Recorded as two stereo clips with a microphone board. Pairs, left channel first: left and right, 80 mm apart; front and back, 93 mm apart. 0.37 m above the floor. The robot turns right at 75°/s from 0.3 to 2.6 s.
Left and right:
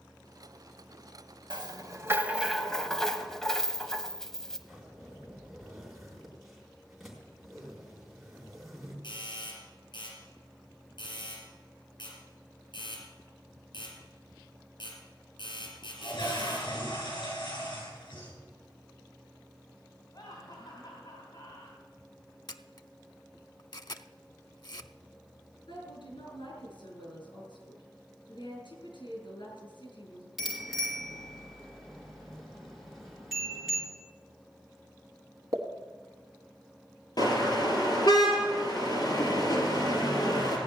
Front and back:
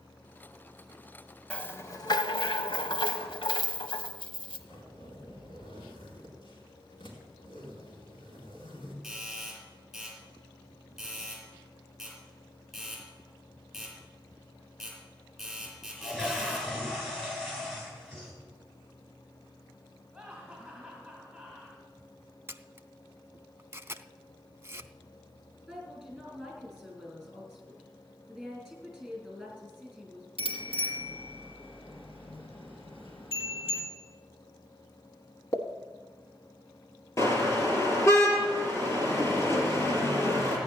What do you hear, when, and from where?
1.5 s a rattle: 75° right, 1.1 m; by 4.6 s 5° left, 1.1 m
4.7 s a zipper: 5° right, 4.5 m
9.0 s a doorbell: 95° left, 4.5 m
16.0 s a toilet flushing: 80° left, 6.5 m
20.1 s laughter: 95° left, 3 m
22.5 s a camera shutter: 120° left, 0.6 m
25.7 s a woman speaking: 85° left, 5.5 m
30.4 s a bicycle bell: straight ahead, 4 m
35.5 s a pop: 50° right, 1.1 m
37.2 s a car horn: 60° left, 4 m